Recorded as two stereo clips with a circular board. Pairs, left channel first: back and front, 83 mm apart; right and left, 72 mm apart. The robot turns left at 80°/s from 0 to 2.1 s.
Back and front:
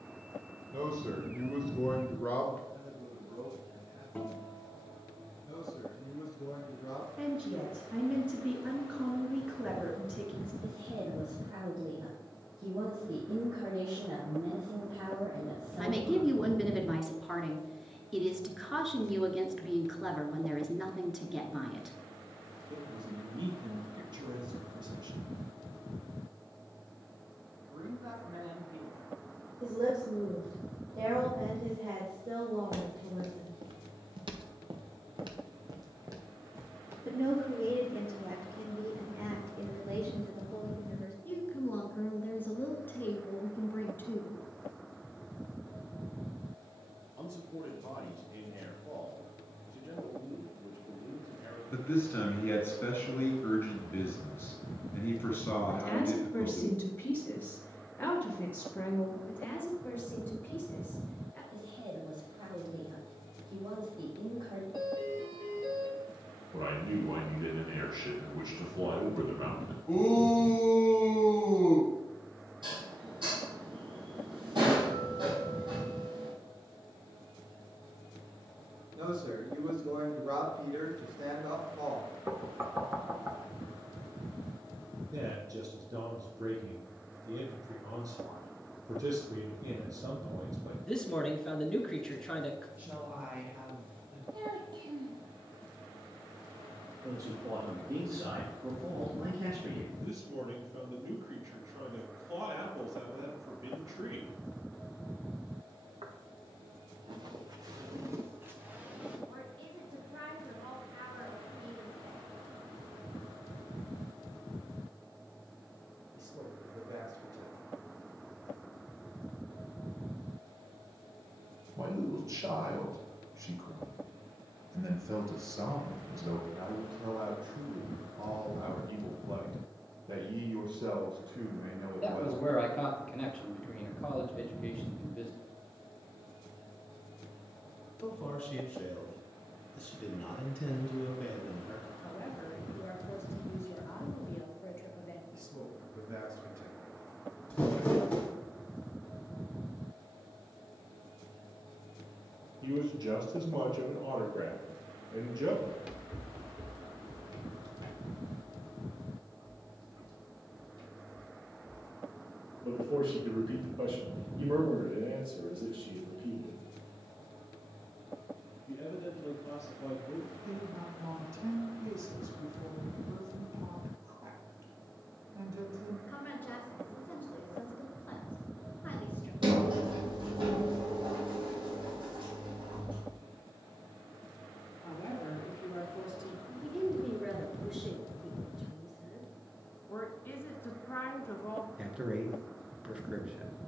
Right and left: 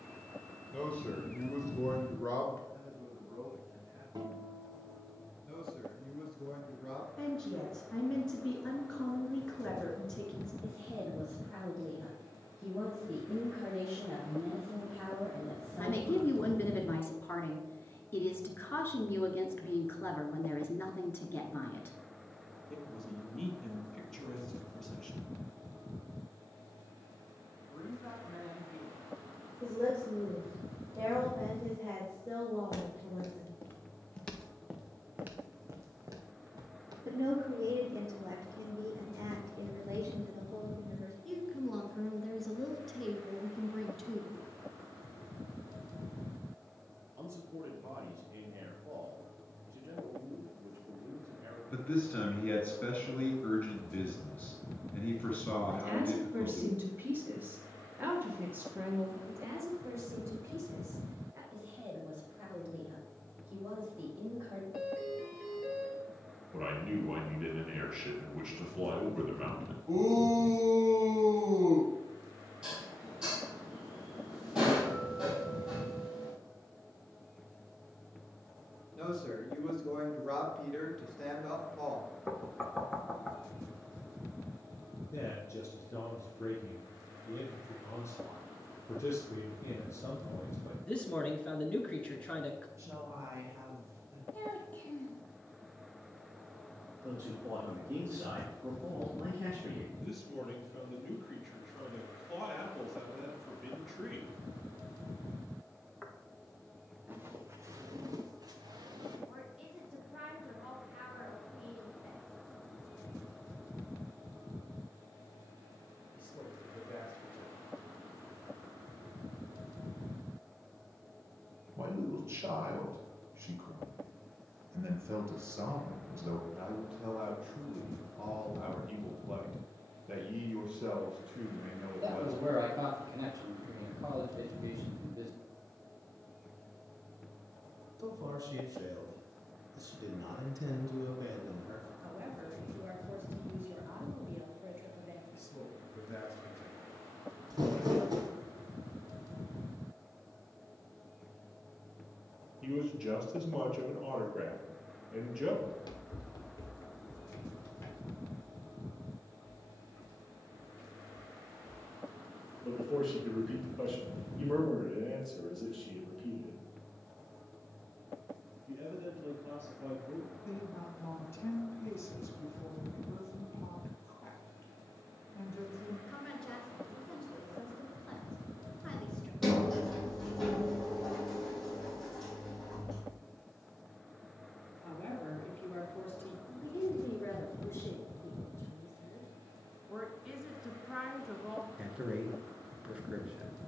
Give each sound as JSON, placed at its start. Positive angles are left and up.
{"t": 0.7, "sound": "a man speaking", "azimuth_deg": -20, "distance_m": 1.5}
{"t": 2.7, "sound": "a man speaking", "azimuth_deg": 25, "distance_m": 4.0}
{"t": 4.2, "sound": "a guitar", "azimuth_deg": 105, "distance_m": 2.5}
{"t": 5.5, "sound": "a man speaking", "azimuth_deg": -175, "distance_m": 2.0}
{"t": 7.2, "sound": "a woman speaking", "azimuth_deg": -35, "distance_m": 1.5}
{"t": 10.6, "sound": "a woman speaking", "azimuth_deg": 5, "distance_m": 3.5}
{"t": 15.7, "sound": "a woman speaking", "azimuth_deg": -85, "distance_m": 1.2}
{"t": 22.7, "sound": "a man speaking", "azimuth_deg": -10, "distance_m": 2.0}
{"t": 27.7, "sound": "a man speaking", "azimuth_deg": -30, "distance_m": 3.5}
{"t": 29.6, "sound": "a woman speaking", "azimuth_deg": 25, "distance_m": 3.5}
{"t": 32.7, "sound": "footsteps", "azimuth_deg": -45, "distance_m": 1.9}
{"t": 37.0, "sound": "a woman speaking", "azimuth_deg": 55, "distance_m": 2.5}
{"t": 41.2, "sound": "a woman speaking", "azimuth_deg": -175, "distance_m": 1.3}
{"t": 47.2, "sound": "a man speaking", "azimuth_deg": 50, "distance_m": 2.0}
{"t": 51.7, "sound": "a man speaking", "azimuth_deg": -135, "distance_m": 2.0}
{"t": 55.7, "sound": "a woman speaking", "azimuth_deg": 125, "distance_m": 1.6}
{"t": 59.2, "sound": "a woman speaking", "azimuth_deg": 120, "distance_m": 1.9}
{"t": 61.5, "sound": "a woman speaking", "azimuth_deg": 20, "distance_m": 4.0}
{"t": 64.7, "sound": "a doorbell", "azimuth_deg": 5, "distance_m": 2.5}
{"t": 66.5, "sound": "a man speaking", "azimuth_deg": 10, "distance_m": 3.0}
{"t": 69.9, "sound": "a shout", "azimuth_deg": 110, "distance_m": 2.5}
{"t": 72.6, "sound": "dishes clattering", "azimuth_deg": 10, "distance_m": 2.5}
{"t": 79.0, "sound": "a man speaking", "azimuth_deg": -5, "distance_m": 2.5}
{"t": 82.3, "sound": "knocking", "azimuth_deg": 0, "distance_m": 0.8}
{"t": 85.1, "sound": "a man speaking", "azimuth_deg": -40, "distance_m": 3.0}
{"t": 90.9, "sound": "a man speaking", "azimuth_deg": -110, "distance_m": 1.1}
{"t": 92.8, "sound": "a woman speaking", "azimuth_deg": 70, "distance_m": 2.5}
{"t": 94.3, "sound": "a child speaking", "azimuth_deg": -25, "distance_m": 1.8}
{"t": 97.0, "sound": "a man speaking", "azimuth_deg": 30, "distance_m": 3.0}
{"t": 100.0, "sound": "a man speaking", "azimuth_deg": 0, "distance_m": 2.0}
{"t": 106.0, "sound": "footsteps", "azimuth_deg": -5, "distance_m": 1.7}
{"t": 109.3, "sound": "a woman speaking", "azimuth_deg": 10, "distance_m": 4.0}
{"t": 116.1, "sound": "a man speaking", "azimuth_deg": -30, "distance_m": 2.5}
{"t": 121.8, "sound": "a man speaking", "azimuth_deg": 45, "distance_m": 2.0}
{"t": 126.5, "sound": "a man speaking", "azimuth_deg": 15, "distance_m": 2.5}
{"t": 132.0, "sound": "a man speaking", "azimuth_deg": 105, "distance_m": 1.9}
{"t": 138.0, "sound": "a man speaking", "azimuth_deg": 105, "distance_m": 3.0}
{"t": 142.0, "sound": "a woman speaking", "azimuth_deg": 135, "distance_m": 1.5}
{"t": 145.3, "sound": "a man speaking", "azimuth_deg": -35, "distance_m": 3.0}
{"t": 147.5, "sound": "crumpling", "azimuth_deg": 105, "distance_m": 2.5}
{"t": 152.6, "sound": "a man speaking", "azimuth_deg": 10, "distance_m": 2.5}
{"t": 155.6, "sound": "running footsteps", "azimuth_deg": -90, "distance_m": 0.9}
{"t": 162.6, "sound": "a man speaking", "azimuth_deg": 0, "distance_m": 3.5}
{"t": 168.7, "sound": "a man speaking", "azimuth_deg": 135, "distance_m": 2.0}
{"t": 170.4, "sound": "a woman speaking", "azimuth_deg": -40, "distance_m": 2.5}
{"t": 176.1, "sound": "a woman speaking", "azimuth_deg": -150, "distance_m": 1.7}
{"t": 179.4, "sound": "a sliding door", "azimuth_deg": -5, "distance_m": 3.0}
{"t": 184.8, "sound": "a woman speaking", "azimuth_deg": -145, "distance_m": 1.9}
{"t": 186.5, "sound": "a woman speaking", "azimuth_deg": -80, "distance_m": 1.4}
{"t": 189.9, "sound": "a woman speaking", "azimuth_deg": 165, "distance_m": 1.2}
{"t": 191.8, "sound": "a man speaking", "azimuth_deg": 45, "distance_m": 1.2}